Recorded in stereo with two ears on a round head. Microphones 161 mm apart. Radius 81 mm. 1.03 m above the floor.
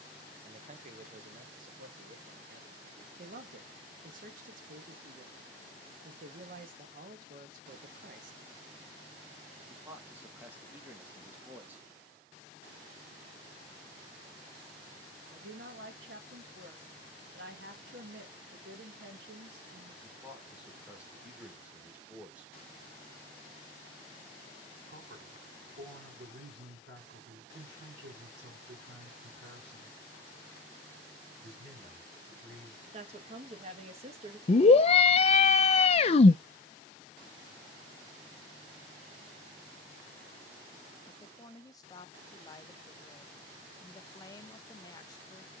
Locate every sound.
0.4 s a man speaking: 35° right (ahead or behind), 0.6 m; by 3.1 s 55° right (ahead or behind), 2 m
3.2 s a man speaking: 55° right (ahead or behind), 1.1 m
9.7 s a man speaking: 10° right (ahead or behind), 1.3 m
15.3 s a woman speaking: 65° right (ahead or behind), 1.6 m
20.0 s a man speaking: 10° right (ahead or behind), 1.5 m
24.9 s a man speaking: 75° right (ahead or behind), 3.5 m
31.4 s a man speaking: 70° right (ahead or behind), 3.5 m
32.9 s a woman speaking: 40° right (ahead or behind), 1.1 m
34.5 s a scream: 35° left (ahead or behind), 0.6 m
41.1 s a woman speaking: 20° left (ahead or behind), 0.6 m